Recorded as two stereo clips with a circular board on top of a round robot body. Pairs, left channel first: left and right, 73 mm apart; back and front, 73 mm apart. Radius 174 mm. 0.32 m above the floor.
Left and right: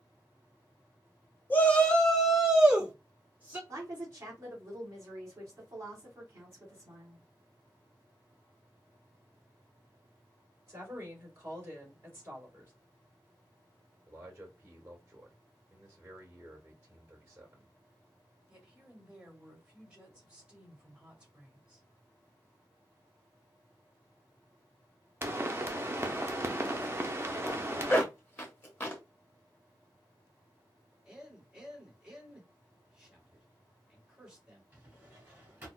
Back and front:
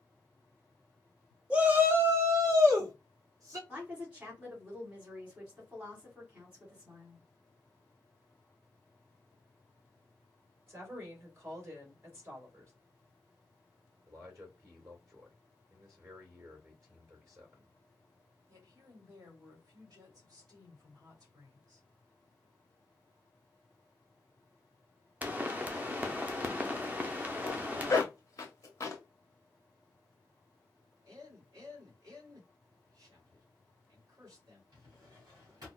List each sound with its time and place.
1.5 s a shout: 60° left, 1.1 m; by 3.6 s 25° right, 2 m
3.7 s a woman speaking: 60° right, 2 m
10.7 s a woman speaking: 40° right, 2.5 m
14.1 s a man speaking: 35° right, 2.5 m
18.5 s a woman speaking: 20° right, 2 m
25.2 s a pop: 55° right, 0.9 m
27.4 s a zipper: 145° left, 1.2 m
31.1 s a man speaking: 20° right, 2.5 m
34.7 s a drawer: 30° right, 2.5 m